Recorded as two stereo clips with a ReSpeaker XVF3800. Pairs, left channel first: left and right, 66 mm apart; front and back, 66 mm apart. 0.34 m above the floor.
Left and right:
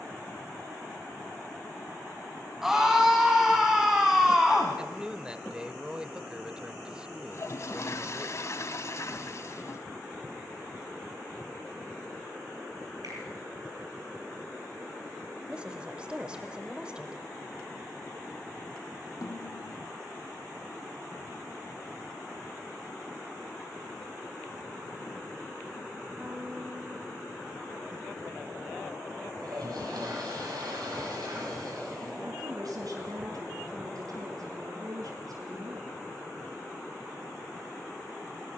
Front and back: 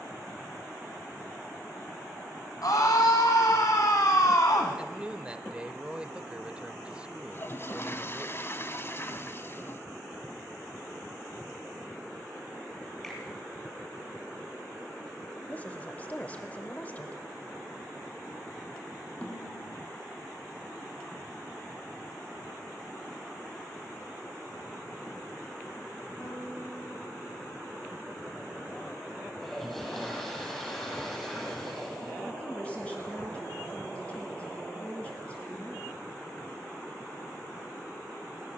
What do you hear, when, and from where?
2.6 s a scream: 5° right, 2 m
4.8 s a man speaking: 140° right, 0.9 m
7.3 s a toilet flushing: 50° left, 1.0 m
13.0 s a finger snap: 80° right, 9 m
15.5 s a woman speaking: 35° right, 1.1 m
19.2 s a snare drum: 65° left, 3 m
26.2 s a piano: 10° right, 10 m
29.4 s a toilet flushing: 85° right, 8.5 m
32.2 s a woman speaking: 75° right, 4 m